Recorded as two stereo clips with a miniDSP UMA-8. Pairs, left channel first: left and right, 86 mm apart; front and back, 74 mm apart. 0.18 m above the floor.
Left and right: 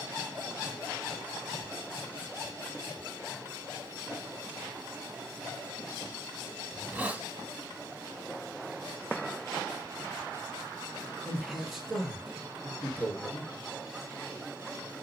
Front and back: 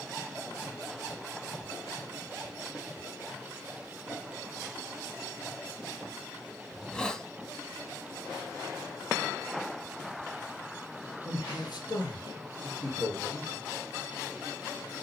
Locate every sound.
6.7 s a hiss: 60° right, 1.0 m
11.2 s a man speaking: straight ahead, 3 m